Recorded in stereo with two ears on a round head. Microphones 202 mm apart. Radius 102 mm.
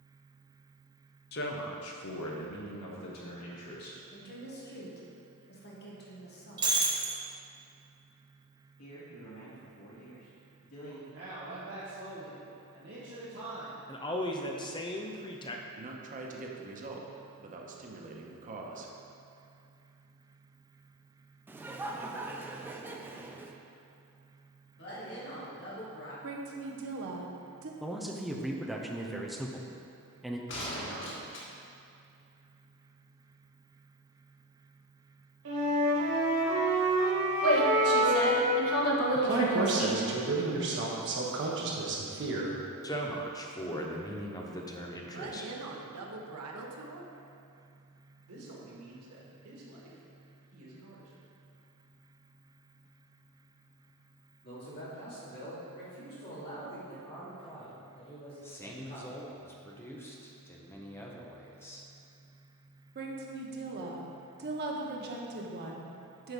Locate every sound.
1.3 s a man speaking: 45° left (ahead or behind), 0.8 m; by 4.0 s 80° left, 2 m
4.1 s a woman speaking: 45° left (ahead or behind), 1.5 m
6.6 s breaking glass: 20° right (ahead or behind), 0.8 m
8.8 s a man speaking: 75° left (ahead or behind), 2 m
11.1 s a man speaking: 50° right (ahead or behind), 1.6 m
13.9 s a man speaking: 20° left (ahead or behind), 0.7 m
15.8 s a man speaking: 35° right (ahead or behind), 0.9 m
21.5 s laughter: 10° right (ahead or behind), 0.6 m
24.8 s a woman speaking: 50° left (ahead or behind), 2.5 m
26.2 s a woman speaking: 60° right (ahead or behind), 1.2 m
27.8 s a man speaking: centre (ahead or behind), 0.7 m
30.5 s a gunshot: 55° left (ahead or behind), 1.4 m
35.5 s a flute: 65° right (ahead or behind), 1.3 m
37.4 s a woman speaking: 65° left (ahead or behind), 1.4 m
39.1 s a man speaking: 55° right (ahead or behind), 1.4 m
42.8 s a man speaking: 15° left (ahead or behind), 0.9 m
45.1 s a woman speaking: 80° right, 1.1 m
48.2 s a man speaking: 75° right (ahead or behind), 2.5 m
54.4 s a man speaking: 45° left (ahead or behind), 3 m
56.9 s a man speaking: 25° left (ahead or behind), 2.5 m
58.4 s a man speaking: 10° left (ahead or behind), 0.9 m
63.0 s a woman speaking: 50° right (ahead or behind), 1.2 m